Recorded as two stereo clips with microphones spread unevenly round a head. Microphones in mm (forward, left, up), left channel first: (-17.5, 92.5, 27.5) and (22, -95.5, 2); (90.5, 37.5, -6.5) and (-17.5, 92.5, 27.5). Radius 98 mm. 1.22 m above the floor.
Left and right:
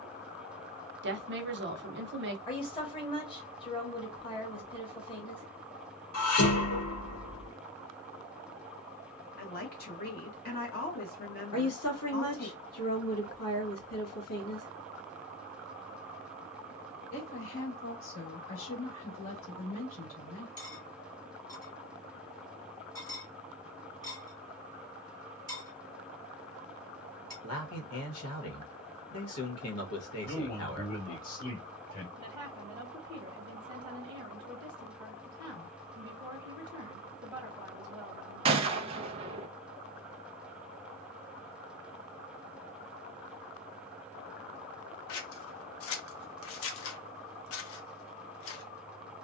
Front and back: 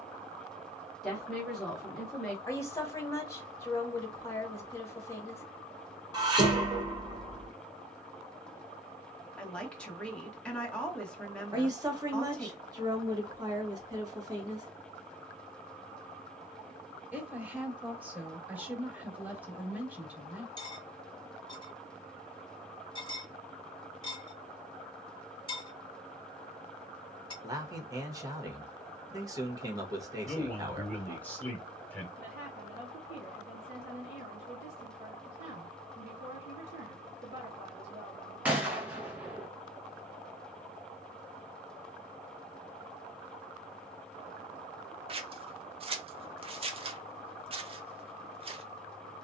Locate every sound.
1.0 s a woman speaking: 115° right, 0.8 m
2.5 s a woman speaking: 35° left, 1.4 m
6.1 s dishes clattering: 100° left, 1.2 m
9.4 s a woman speaking: 55° left, 1.4 m
11.5 s a woman speaking: 90° left, 1.6 m
17.1 s a woman speaking: 70° left, 1.8 m
20.6 s cutlery clinking: 30° left, 1.8 m
27.4 s a man speaking: 90° left, 1.4 m
30.2 s a man speaking: 50° left, 1.6 m
32.2 s a woman speaking: 160° right, 1.2 m
38.5 s a gunshot: 140° right, 0.5 m
45.1 s scissors: 105° left, 0.8 m